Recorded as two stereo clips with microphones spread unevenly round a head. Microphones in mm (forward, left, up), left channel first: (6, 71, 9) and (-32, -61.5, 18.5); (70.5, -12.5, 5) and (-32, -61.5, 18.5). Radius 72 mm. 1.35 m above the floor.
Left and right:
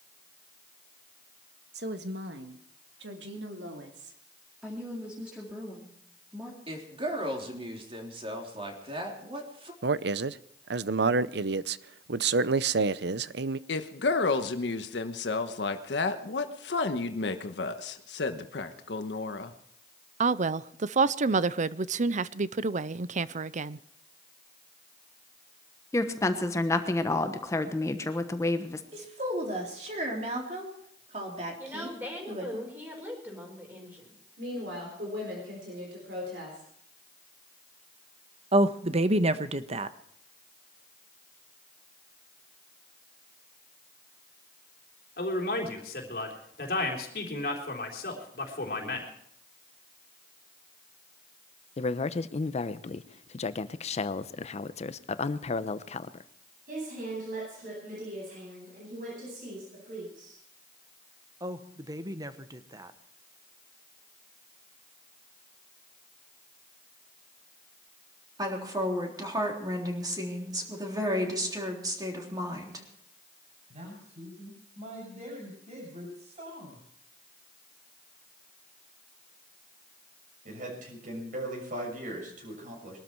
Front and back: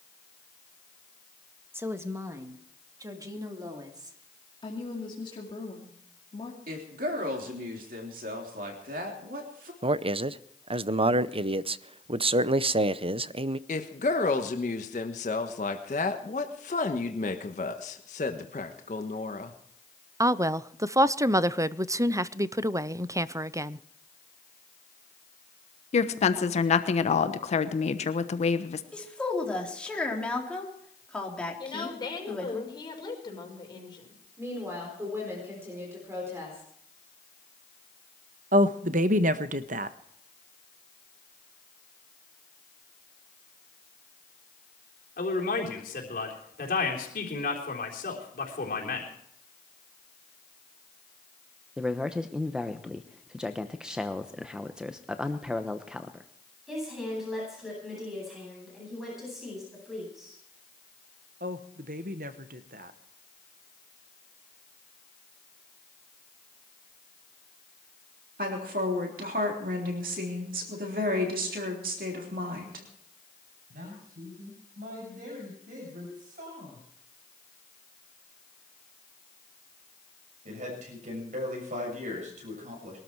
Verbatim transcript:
So is mine. Georgina Lois. I knew him as Mister Berwin. What? If girls amuse themselves like that, what f- Or is it, as the modern idiots would certainly say it is, a... If girls amuse themselves like that, what fun you'd make of us, said the practical Nora. Ah well, the foster motherhood would soon have to be put away in camphor again. Your expenses are nothing at all, declared the Major with a wave of his... He's fooled us, sure, Malcolm, called back Keith. You know, Danny knew he had lived among the Injun. Meanwhile, the women continued to protest. Oh, the baby never did that. I will remind you, said Blood, that I am speaking not for myself, but for my men. They reverted invariably to gigantic shells and howitzers of unparalleled caliber. His hand let slip Medea's hand, and he went to seize the fleece. Oh, the baby never did that. I look forward to heart-rending scenes with a very disturbed state of mind. Now, Susan, my very favorite song. It had taken barely five years to accomplish.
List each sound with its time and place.
1.7 s a woman speaking: 85° right, 1.4 m; by 4.2 s 95° right, 3 m
4.6 s a woman speaking: 25° right, 2.5 m
6.7 s a woman speaking: 160° right, 3.5 m
9.8 s a man speaking: 110° right, 0.6 m
13.7 s a woman speaking: 70° left, 1.2 m
20.2 s a woman speaking: 90° right, 0.5 m
25.9 s a woman speaking: 5° left, 1.1 m
28.9 s a woman speaking: 55° right, 3.5 m
31.6 s a woman speaking: 30° right, 5.5 m
34.4 s a woman speaking: 85° right, 4.5 m
38.5 s a woman speaking: 155° right, 0.9 m
45.2 s a man speaking: 45° left, 3.5 m
51.8 s a man speaking: 120° left, 0.9 m
56.7 s a woman speaking: 70° right, 9.5 m
61.4 s a woman speaking: 175° right, 1.2 m
68.4 s a woman speaking: 170° right, 3.5 m
73.7 s a man speaking: 150° right, 8 m
80.5 s a man speaking: 140° right, 7 m